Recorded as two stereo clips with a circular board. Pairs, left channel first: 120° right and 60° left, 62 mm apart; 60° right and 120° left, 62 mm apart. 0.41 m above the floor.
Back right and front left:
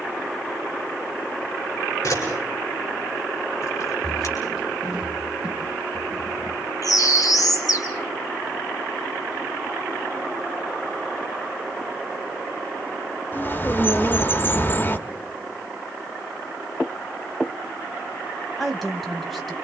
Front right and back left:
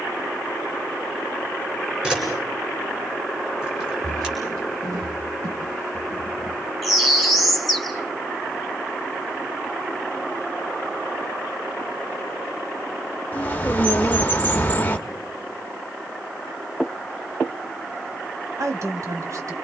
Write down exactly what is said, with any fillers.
I don't understand.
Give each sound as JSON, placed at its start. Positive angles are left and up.
{"t": 2.0, "sound": "a camera shutter", "azimuth_deg": -160, "distance_m": 9.0}
{"t": 4.0, "sound": "footsteps", "azimuth_deg": 145, "distance_m": 1.8}
{"t": 6.8, "sound": "a bird", "azimuth_deg": -150, "distance_m": 2.5}
{"t": 13.3, "sound": "a bird", "azimuth_deg": -95, "distance_m": 1.1}
{"t": 18.6, "sound": "a woman speaking", "azimuth_deg": 150, "distance_m": 2.0}